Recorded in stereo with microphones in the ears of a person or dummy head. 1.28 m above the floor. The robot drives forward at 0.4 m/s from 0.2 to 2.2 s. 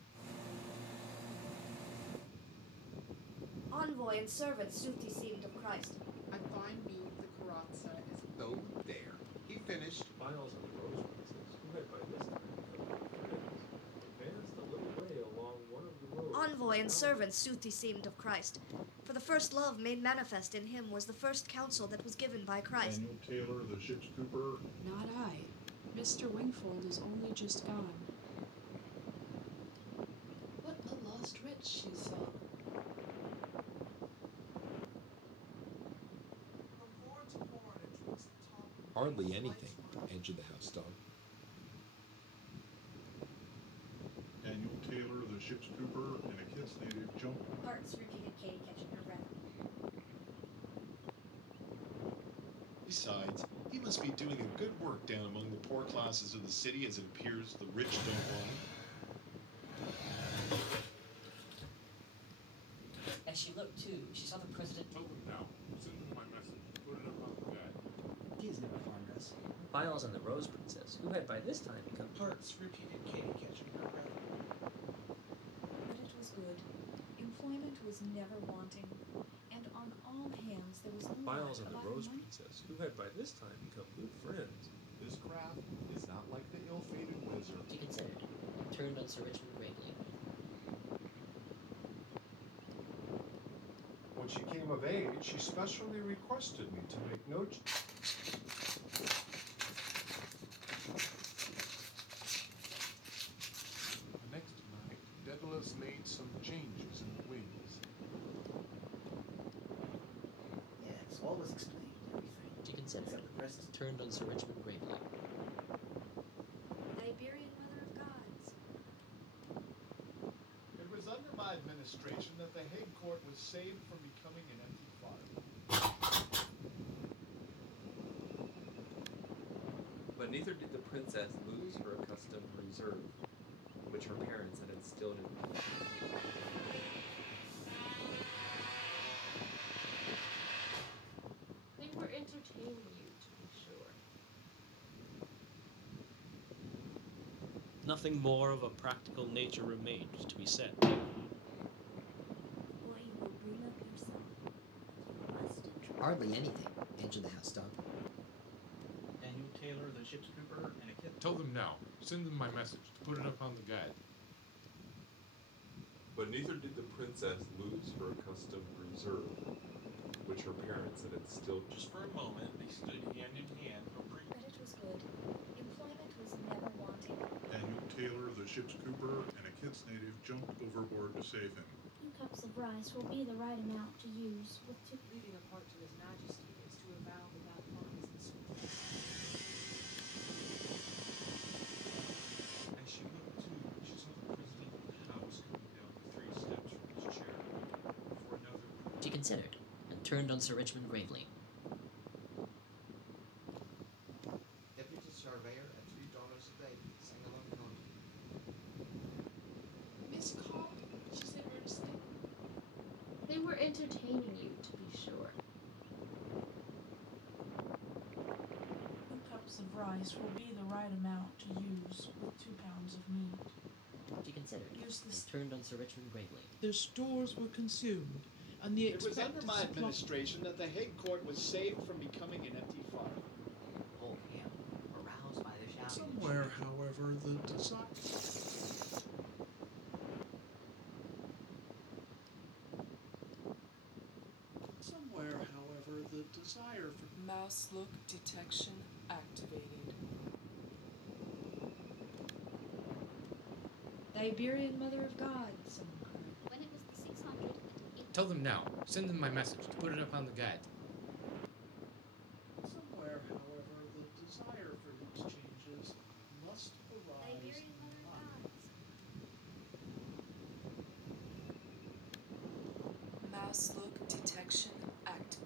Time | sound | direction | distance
3.7 | a woman speaking | 25° right (ahead or behind) | 1.4 m
6.3 | a woman speaking | 55° left (ahead or behind) | 1.2 m
8.4 | a man speaking | 5° left (ahead or behind) | 1.5 m
10.2 | a man speaking | 5° left (ahead or behind) | 2.5 m
16.3 | a woman speaking | 55° left (ahead or behind) | 0.5 m
22.8 | a man speaking | 5° left (ahead or behind) | 1.9 m
24.8 | a woman speaking | 80° right | 0.9 m
30.6 | a woman speaking | centre (ahead or behind) | 3 m
36.8 | a woman speaking | 15° right (ahead or behind) | 3 m
39.0 | a man speaking | 35° right (ahead or behind) | 0.5 m
44.4 | a man speaking | centre (ahead or behind) | 2.5 m
47.6 | a woman speaking | 10° left (ahead or behind) | 1.2 m
52.9 | a man speaking | 55° right (ahead or behind) | 1.0 m
57.8 | a drawer | 30° left (ahead or behind) | 0.7 m
63.3 | a man speaking | 25° left (ahead or behind) | 3.5 m
64.9 | a man speaking | 40° left (ahead or behind) | 1.5 m
68.4 | a man speaking | 60° right (ahead or behind) | 1.6 m
69.7 | a man speaking | 15° right (ahead or behind) | 0.8 m
72.2 | a woman speaking | 40° right (ahead or behind) | 1.7 m
75.9 | a woman speaking | 40° left (ahead or behind) | 1.5 m
81.3 | a man speaking | 20° right (ahead or behind) | 0.7 m
85.0 | a man speaking | 35° right (ahead or behind) | 0.6 m
87.7 | a man speaking | 20° left (ahead or behind) | 1.2 m
94.2 | a man speaking | 10° left (ahead or behind) | 3.5 m
97.7 | scissors | centre (ahead or behind) | 0.5 m
104.2 | a man speaking | 10° left (ahead or behind) | 0.8 m
110.8 | a man speaking | 15° right (ahead or behind) | 1.9 m
112.7 | a man speaking | 20° left (ahead or behind) | 0.5 m
117.0 | a woman speaking | 70° right (ahead or behind) | 1.6 m
120.8 | a man speaking | 10° right (ahead or behind) | 3 m
125.7 | a zipper | 5° left (ahead or behind) | 3 m
130.2 | a man speaking | 55° left (ahead or behind) | 0.9 m
135.4 | a squeak | 25° left (ahead or behind) | 3 m
141.8 | a woman speaking | 5° left (ahead or behind) | 2.5 m
147.8 | a man speaking | 70° right (ahead or behind) | 0.5 m
150.8 | hammering | 10° left (ahead or behind) | 0.5 m
152.7 | a woman speaking | 50° right (ahead or behind) | 1.2 m
156.0 | a man speaking | 70° left (ahead or behind) | 0.6 m
159.2 | a man speaking | 10° left (ahead or behind) | 2.5 m
161.2 | a man speaking | 70° left (ahead or behind) | 0.8 m
166.2 | a man speaking | 25° right (ahead or behind) | 1.9 m
171.7 | a man speaking | 5° right (ahead or behind) | 3 m
174.3 | a woman speaking | 10° right (ahead or behind) | 3 m
177.5 | a man speaking | 70° right (ahead or behind) | 1.3 m
182.0 | a woman speaking | 15° left (ahead or behind) | 3.5 m
185.1 | a woman speaking | 10° left (ahead or behind) | 3 m
188.5 | a blender | 10° left (ahead or behind) | 2 m
192.8 | a man speaking | 10° right (ahead or behind) | 4 m
199.0 | a man speaking | 75° left (ahead or behind) | 0.8 m
204.8 | a man speaking | 55° right (ahead or behind) | 1.4 m
210.1 | a woman speaking | 65° right (ahead or behind) | 1.6 m
213.3 | a woman speaking | 80° left | 0.8 m
219.1 | a woman speaking | 5° left (ahead or behind) | 3.5 m
224.2 | a man speaking | 5° left (ahead or behind) | 0.6 m
226.6 | a woman speaking | 40° left (ahead or behind) | 0.7 m
228.9 | a man speaking | 30° left (ahead or behind) | 1.2 m
233.9 | a man speaking | 20° left (ahead or behind) | 1.7 m
235.9 | a man speaking | 70° right (ahead or behind) | 1.0 m
237.9 | tearing paper | 65° right (ahead or behind) | 1.7 m
244.8 | a man speaking | 35° right (ahead or behind) | 1.1 m
247.2 | a woman speaking | 25° left (ahead or behind) | 0.6 m
254.1 | a woman speaking | 35° left (ahead or behind) | 1.0 m
256.5 | a woman speaking | 85° left | 0.9 m
258.1 | a man speaking | 50° right (ahead or behind) | 0.7 m
262.6 | a man speaking | 15° left (ahead or behind) | 3 m
267.2 | a woman speaking | 70° right (ahead or behind) | 1.6 m
273.2 | a woman speaking | 15° right (ahead or behind) | 0.8 m